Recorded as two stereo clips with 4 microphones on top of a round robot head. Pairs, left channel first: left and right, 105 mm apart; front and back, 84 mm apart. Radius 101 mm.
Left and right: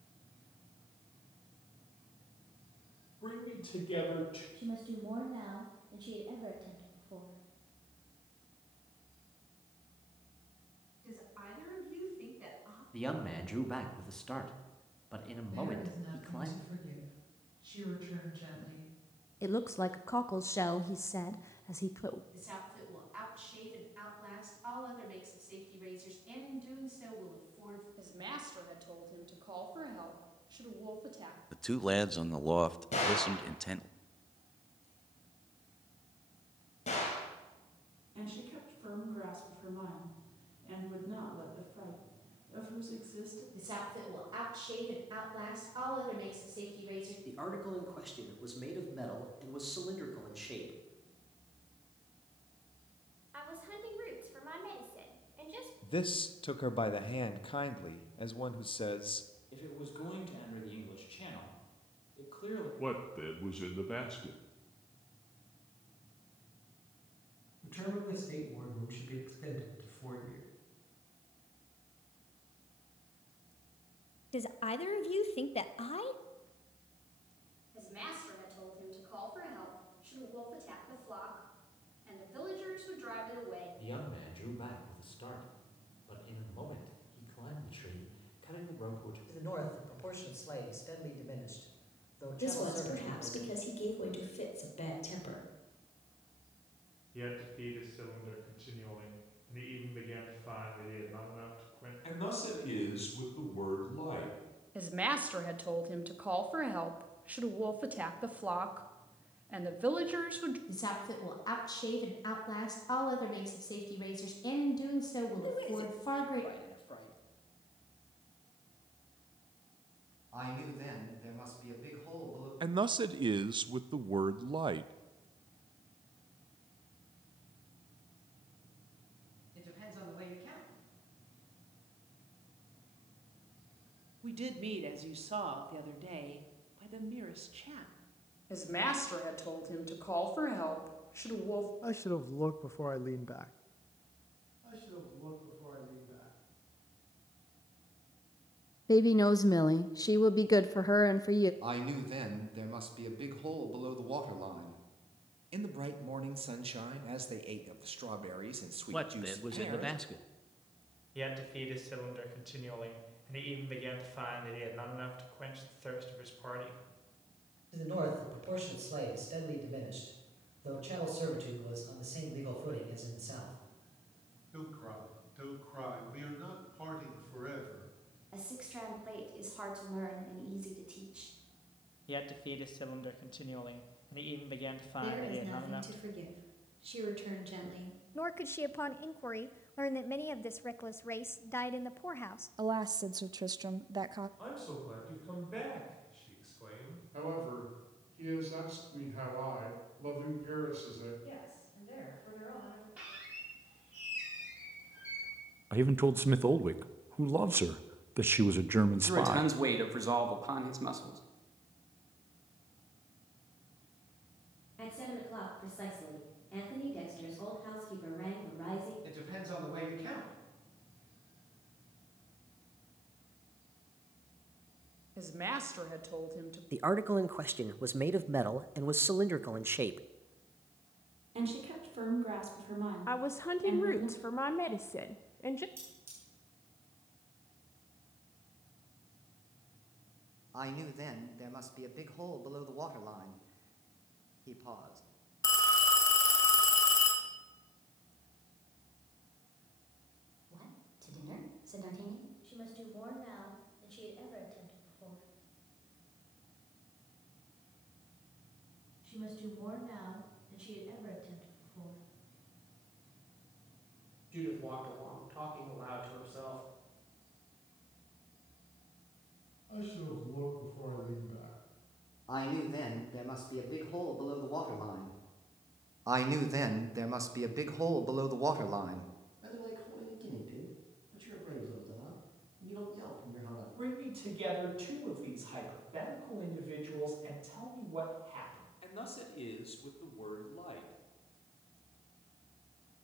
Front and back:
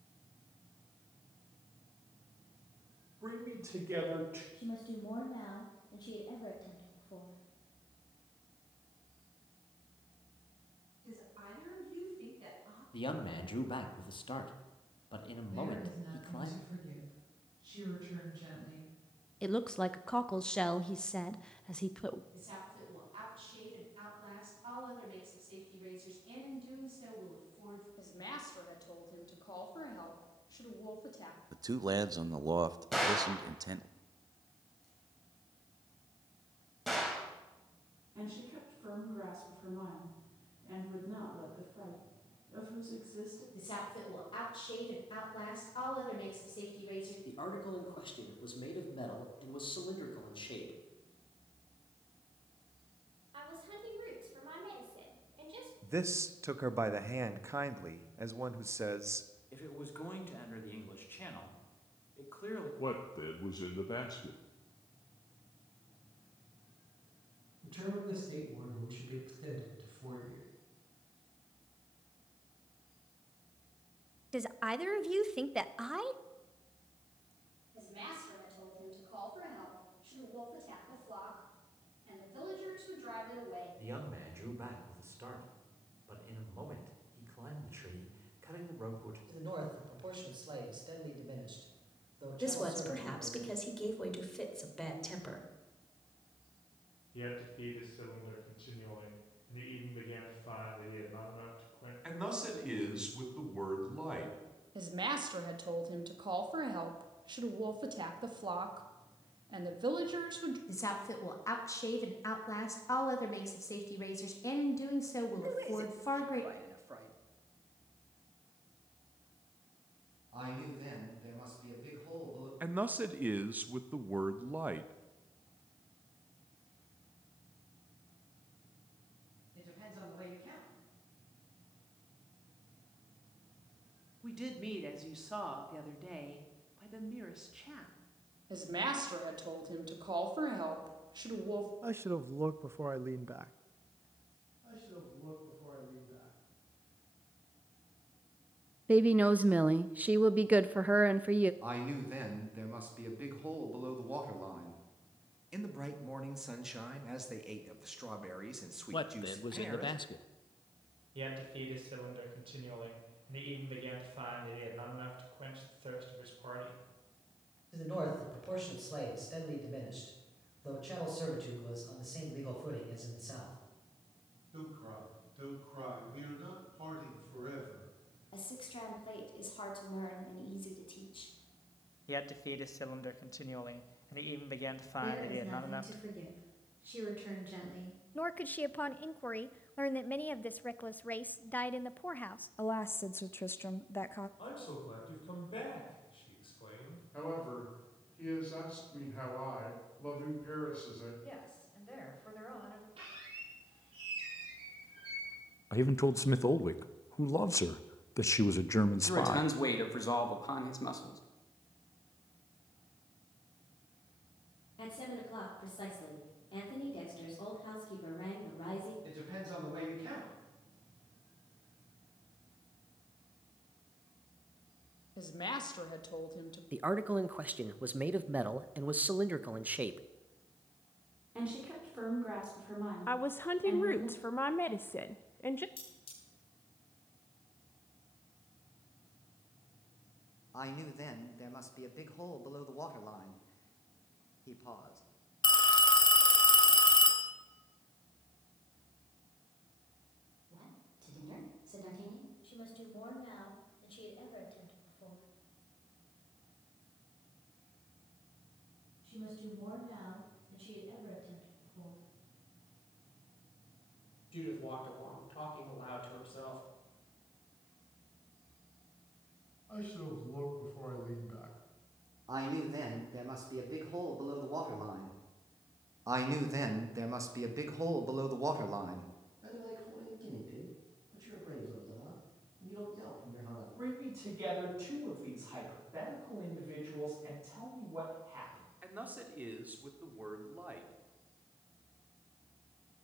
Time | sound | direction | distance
3.2 | a man speaking | 130° left | 3.5 m
4.5 | a woman speaking | 40° right | 1.5 m
11.0 | a woman speaking | 165° right | 9 m
12.9 | a man speaking | 5° left | 1.4 m
15.5 | a woman speaking | 135° right | 5.5 m
19.4 | a woman speaking | 70° left | 0.6 m
22.3 | a woman speaking | 165° right | 8 m
28.0 | a woman speaking | 45° right | 2.5 m
31.5 | a man speaking | 175° left | 0.6 m
32.9 | a gunshot | 85° left | 2.5 m
38.1 | a woman speaking | 125° right | 9 m
43.5 | a woman speaking | 30° right | 4 m
47.2 | a man speaking | straight ahead | 2.5 m
53.3 | a woman speaking | 165° right | 3.5 m
55.8 | a man speaking | 120° left | 0.9 m
59.5 | a man speaking | 60° left | 2.5 m
62.8 | a man speaking | 10° left | 1.1 m
67.6 | a man speaking | 160° left | 4.5 m
74.3 | a woman speaking | 95° left | 0.8 m
77.7 | a woman speaking | 160° right | 9 m
83.8 | a man speaking | 120° left | 3.5 m
89.3 | a man speaking | 155° left | 3.5 m
92.4 | a woman speaking | 80° left | 3 m
97.1 | a man speaking | 5° right | 2.5 m
102.0 | a man speaking | 100° left | 4 m
104.8 | a woman speaking | 165° right | 1.7 m
110.7 | a woman speaking | 45° left | 1.7 m
115.4 | a man speaking | 125° left | 1.9 m
120.3 | a man speaking | 155° right | 5.5 m
122.6 | a man speaking | 115° right | 0.6 m
129.6 | a woman speaking | 135° right | 8.5 m
134.2 | a woman speaking | 100° right | 1.6 m
138.5 | a woman speaking | 150° left | 2.5 m
141.8 | a man speaking | 135° left | 0.5 m
144.6 | a man speaking | 130° right | 6 m
148.9 | a woman speaking | 115° left | 0.5 m
151.6 | a man speaking | 110° right | 1.9 m
155.5 | a man speaking | 95° right | 1.4 m
158.9 | a man speaking | 5° left | 0.7 m
161.2 | a man speaking | straight behind | 4 m
167.7 | a man speaking | 90° right | 5 m
174.5 | a man speaking | 165° right | 5.5 m
178.3 | a woman speaking | 10° right | 2 m
182.1 | a man speaking | 45° left | 1.0 m
185.0 | a woman speaking | 110° right | 3 m
188.2 | a woman speaking | 50° left | 0.5 m
192.6 | a woman speaking | 55° right | 0.6 m
194.4 | a man speaking | 5° left | 3.5 m
197.1 | a man speaking | 80° right | 4 m
201.2 | a woman speaking | 75° left | 5 m
203.0 | a squeak | 165° right | 6.5 m
205.7 | a man speaking | 35° right | 0.6 m
209.0 | a man speaking | 40° right | 1.4 m
214.8 | a woman speaking | 10° left | 3 m
219.0 | a woman speaking | 135° right | 8.5 m
225.2 | a woman speaking | 25° right | 1.2 m
226.7 | a man speaking | 135° right | 0.6 m
231.3 | a woman speaking | 105° right | 3.5 m
233.1 | a woman speaking | 45° left | 0.5 m
235.8 | cutlery clinking | 20° right | 3.5 m
240.5 | a man speaking | 40° right | 1.3 m
245.4 | a phone ringing | 25° left | 1.4 m
250.5 | a woman speaking | 140° right | 4 m
252.4 | a woman speaking | 5° left | 3.5 m
259.0 | a woman speaking | 170° right | 8 m
264.3 | a woman speaking | 15° right | 4.5 m
269.7 | a man speaking | 70° left | 6 m
272.3 | a man speaking | 140° left | 2 m
276.1 | a man speaking | 140° right | 1.5 m
279.4 | a man speaking | 130° right | 6 m
283.8 | a man speaking | 120° right | 7.5 m
288.8 | a man speaking | 105° left | 2.5 m